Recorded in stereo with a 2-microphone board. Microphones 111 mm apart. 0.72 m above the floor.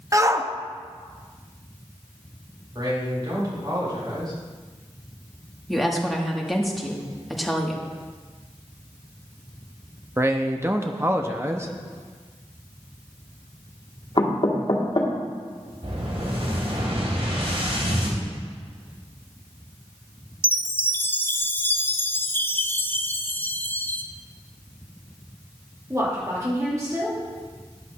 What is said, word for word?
Ray, don't apologize. You ask what I have against you. I tell you. Ray, don't apologize. What, Buckingham still?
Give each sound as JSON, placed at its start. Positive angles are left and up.
{"t": 0.1, "sound": "a shout", "side_deg": -30, "distance_m": 0.8}
{"t": 2.8, "sound": "a man speaking", "side_deg": -40, "distance_m": 5.0}
{"t": 5.7, "sound": "a woman speaking", "side_deg": 0, "distance_m": 1.5}
{"t": 10.2, "sound": "a man speaking", "side_deg": -25, "distance_m": 0.8}
{"t": 14.2, "sound": "knocking", "side_deg": 45, "distance_m": 1.6}
{"t": 15.8, "sound": "an explosion", "side_deg": -60, "distance_m": 2.0}
{"t": 20.4, "sound": "a chime", "side_deg": 20, "distance_m": 0.6}
{"t": 25.9, "sound": "a woman speaking", "side_deg": -30, "distance_m": 2.5}